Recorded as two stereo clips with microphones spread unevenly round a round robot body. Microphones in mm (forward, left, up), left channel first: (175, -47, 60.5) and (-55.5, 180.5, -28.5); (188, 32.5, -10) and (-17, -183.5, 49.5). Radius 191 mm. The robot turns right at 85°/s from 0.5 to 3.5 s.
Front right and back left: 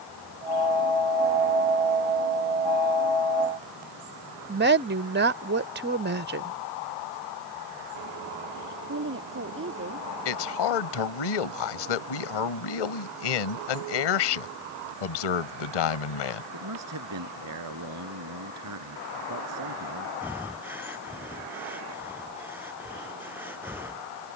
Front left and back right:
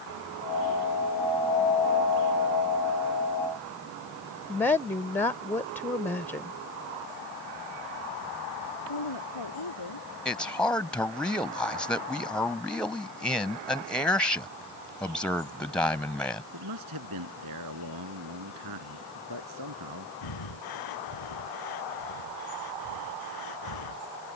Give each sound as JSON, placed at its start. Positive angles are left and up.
{"t": 4.5, "sound": "a woman speaking", "azimuth_deg": 120}
{"t": 8.9, "sound": "a woman speaking", "azimuth_deg": 80}
{"t": 10.2, "sound": "a man speaking", "azimuth_deg": -35}
{"t": 16.5, "sound": "a man speaking", "azimuth_deg": -175}
{"t": 20.2, "sound": "breathing", "azimuth_deg": 50}